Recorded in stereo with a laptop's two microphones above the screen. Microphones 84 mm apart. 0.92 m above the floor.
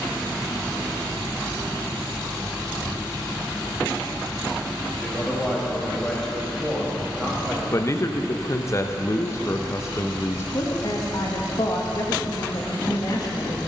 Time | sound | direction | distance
5.0 | a man speaking | 5° left (ahead or behind) | 1.5 m
7.7 | a man speaking | 35° left (ahead or behind) | 0.6 m
10.5 | a woman speaking | 45° left (ahead or behind) | 0.8 m